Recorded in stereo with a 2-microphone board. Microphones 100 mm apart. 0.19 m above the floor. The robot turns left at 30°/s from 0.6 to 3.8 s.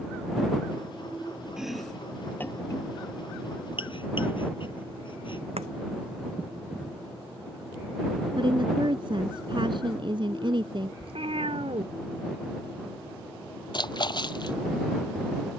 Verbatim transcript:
But in the third sense, passion is in anything.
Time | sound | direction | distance
1.6 | chopping | 5° right (ahead or behind) | ?
5.6 | chopping | 85° right | ?
8.4 | a woman speaking | 55° right (ahead or behind) | ?
11.0 | a cat meowing | 75° right (ahead or behind) | ?
13.7 | a splash | 50° left (ahead or behind) | ?